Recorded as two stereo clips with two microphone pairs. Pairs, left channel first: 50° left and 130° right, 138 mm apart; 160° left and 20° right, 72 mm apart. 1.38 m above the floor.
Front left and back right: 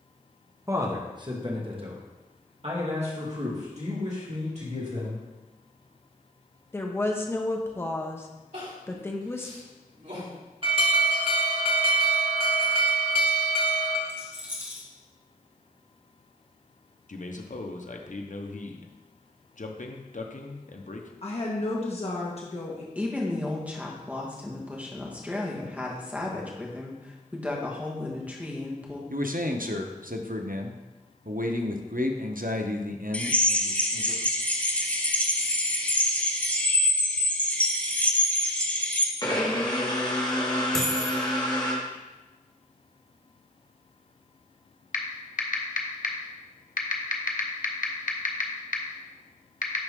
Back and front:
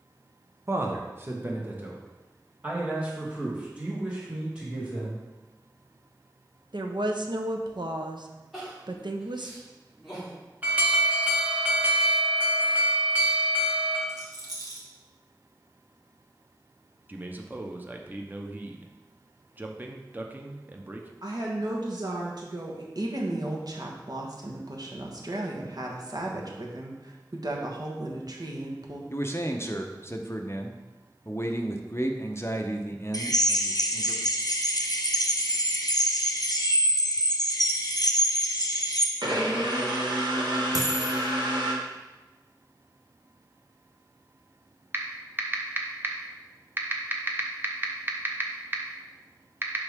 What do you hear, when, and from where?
0.7 s a man speaking: 65° right, 0.9 m; by 5.2 s 95° right, 4 m
6.7 s a woman speaking: 25° right, 0.8 m
8.5 s crying: 110° right, 3.5 m
10.6 s an alarm: 85° right, 1.5 m
14.1 s a rattle: 55° right, 1.8 m
17.1 s a man speaking: 45° left, 0.8 m
21.2 s a woman speaking: 5° left, 1.0 m
22.9 s a woman speaking: 55° right, 1.3 m
29.1 s a man speaking: 140° right, 0.7 m
33.1 s a drill: 130° left, 0.7 m
39.2 s a blender: 10° right, 1.3 m
40.7 s a dropped coin: 40° right, 2.5 m
44.9 s typing on a keyboard: 40° left, 0.8 m